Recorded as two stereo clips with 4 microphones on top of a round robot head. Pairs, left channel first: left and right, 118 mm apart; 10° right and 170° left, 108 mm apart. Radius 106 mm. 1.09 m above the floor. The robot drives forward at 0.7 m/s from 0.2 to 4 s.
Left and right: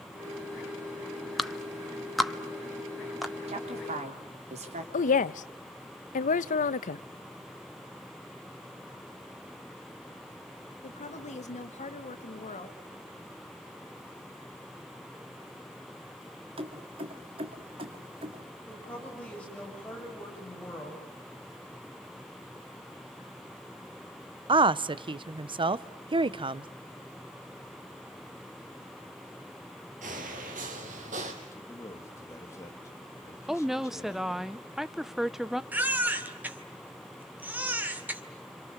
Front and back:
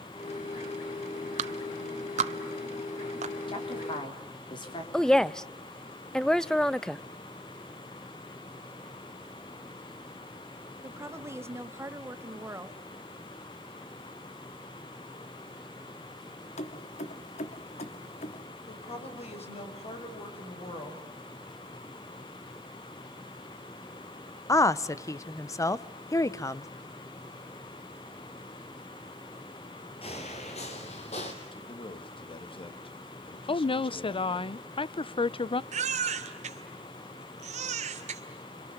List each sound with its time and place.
1.4 s a clap: straight behind, 0.6 m
3.5 s a woman speaking: 55° right, 4 m; by 4.8 s 60° right, 3.5 m
4.9 s a woman speaking: 75° left, 0.7 m
10.8 s a woman speaking: 105° left, 2.5 m
16.6 s keys jangling: 40° right, 1.5 m
18.7 s a woman speaking: 10° left, 7 m
24.5 s a woman speaking: 65° right, 0.8 m
30.0 s footsteps: 60° right, 1.3 m; by 31.3 s 55° right, 2.5 m
31.4 s a man speaking: 20° left, 2.5 m
33.5 s a woman speaking: 5° right, 0.7 m
35.7 s a baby crying: 165° right, 2 m